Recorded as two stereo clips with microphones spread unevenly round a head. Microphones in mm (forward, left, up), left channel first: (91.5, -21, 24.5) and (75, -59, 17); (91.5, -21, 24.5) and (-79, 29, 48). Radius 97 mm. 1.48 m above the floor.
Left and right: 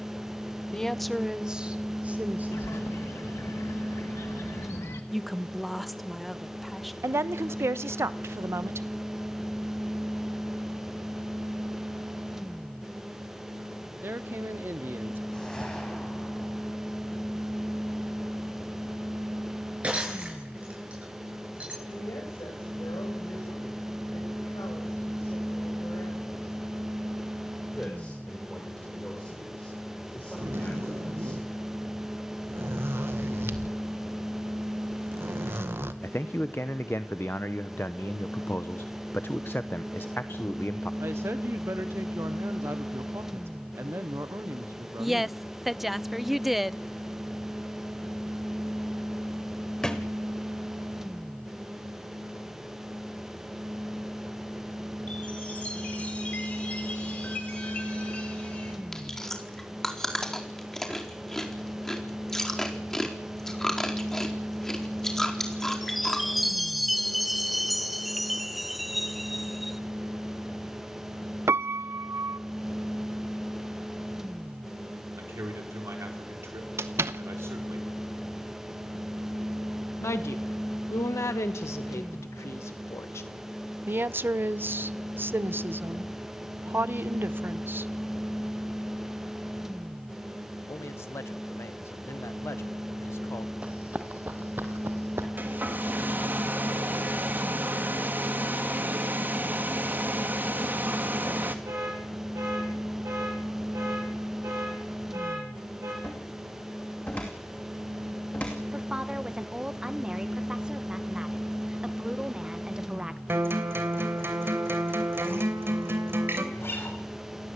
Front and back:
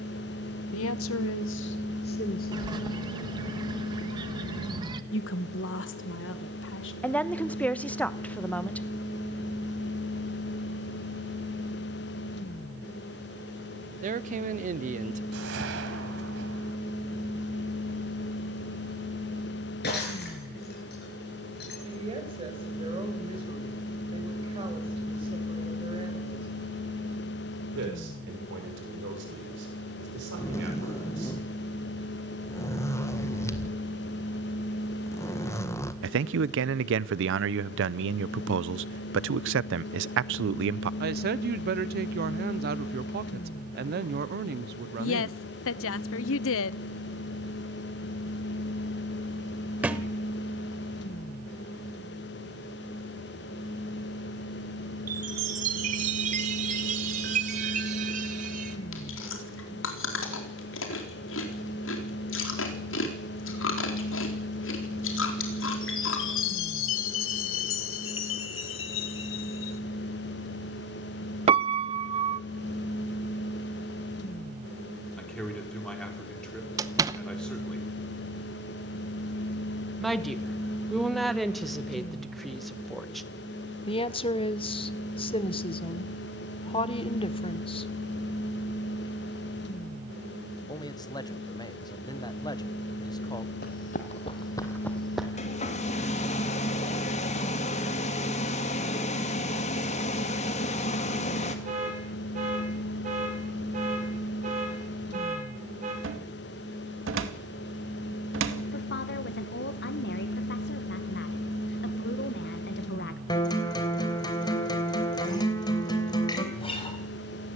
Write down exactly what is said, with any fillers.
The answer is suicide. You can blast my other passion. And then the conspiracy stopped for the moment. There came an Indian. The ancestors were only mutated and empowered to do something with their animals. This, he pointed to the ghost eaters, is something effortless. I thank you again and again for the honor you have done me and your proposals, but to accept them is absolutely impossible. I said you'd better take your hands out of your pockets, and then your earnings would run. Yes, said Jasper, you did. Carried it through my African trip, and I certainly... My dear, we will not anticipate the decrees of fortune. The answer is cynicism, haughty indifference. Only its legend remains, and in that legend it is called... unmarried professor of mathematics, a brutal man and a pragmatist.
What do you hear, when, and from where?
0.7 s a woman speaking: 5° right, 1.0 m; by 3.0 s 70° right, 2 m
2.5 s a bird: 100° left, 1.3 m
5.1 s a woman speaking: 25° right, 2.5 m
7.0 s a woman speaking: 100° right, 1.0 m
14.0 s a man speaking: 145° right, 0.7 m
15.3 s a whoosh: 150° left, 3 m
19.8 s breaking glass: 55° right, 9.5 m
21.9 s a woman speaking: 100° left, 7.5 m
27.7 s a man speaking: 140° left, 6.5 m
30.4 s a zipper: 90° right, 1.6 m
36.0 s a man speaking: 140° left, 0.7 m
41.0 s a woman speaking: 155° right, 0.8 m
45.0 s a woman speaking: 25° right, 0.5 m
49.8 s a thud: 105° left, 1.3 m
55.1 s a chime: 130° left, 2.0 m
58.9 s chewing: 10° right, 4.5 m
65.8 s a chime: 20° right, 1.8 m
71.5 s a piano: 135° right, 0.7 m
75.2 s a man speaking: 105° right, 4.5 m
76.8 s a door slam: 130° right, 0.7 m
80.0 s a woman speaking: 75° left, 1.7 m
83.9 s a woman speaking: 80° right, 1.1 m
90.7 s a man speaking: 50° left, 1.3 m
93.6 s running footsteps: 50° right, 2.5 m; by 95.3 s 115° right, 2.5 m
95.4 s a hair dryer: 70° right, 2.5 m
101.7 s an alarm: 145° right, 7.5 m
106.0 s a cupboard door: 145° left, 2.5 m
108.7 s a woman speaking: 45° right, 1.7 m
113.3 s a guitar: 85° right, 3 m
116.5 s a guitar: 45° left, 5.5 m